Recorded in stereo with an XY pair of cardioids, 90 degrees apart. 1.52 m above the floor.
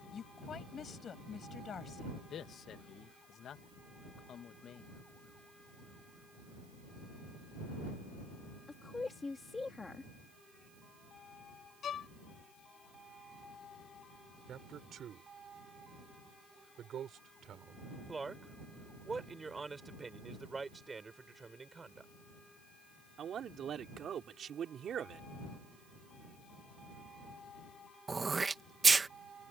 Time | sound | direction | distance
0.1 | a woman speaking | 55° left | ?
2.3 | a man speaking | 70° left | ?
8.7 | a woman speaking | 25° left | ?
11.8 | a violin | 60° left | ?
14.5 | a man speaking | 70° right | ?
18.1 | a man speaking | 30° right | ?
23.2 | a man speaking | 65° right | ?
28.1 | throat clearing | 35° right | ?